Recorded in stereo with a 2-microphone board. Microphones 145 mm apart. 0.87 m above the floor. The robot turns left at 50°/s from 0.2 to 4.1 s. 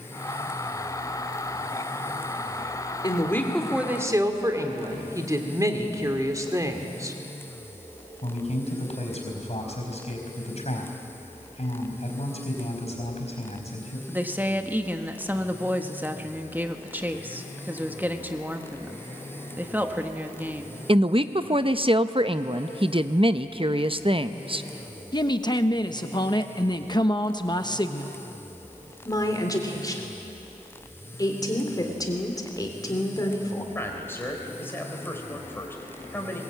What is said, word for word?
In the week before they sailed for England, he did many curious things. When we came to the place where the fox had escaped with the trap, Anne at once began to slap his hands and hit. They say at Egan that some of the boys this afternoon gave up the chase because it was getting too warm for them. They felt pretty near the game. In the week before they sailed for England, he did many curious things. Give me ten minutes upon it, and then come on to my signal. My education. eighteen fifteen to eighteen thirty-four. Right, sir. Let's have the first one first. How many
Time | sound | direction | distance
3.0 | a woman speaking | 30° left | 2 m
8.2 | a man speaking | 50° left (ahead or behind) | 4.5 m
14.1 | a woman speaking | 10° right (ahead or behind) | 1.3 m
20.9 | a woman speaking | 40° right (ahead or behind) | 0.6 m
25.1 | a woman speaking | 30° left (ahead or behind) | 1.0 m
29.1 | a woman speaking | 25° left (ahead or behind) | 3 m
33.8 | a man speaking | 15° left (ahead or behind) | 3.5 m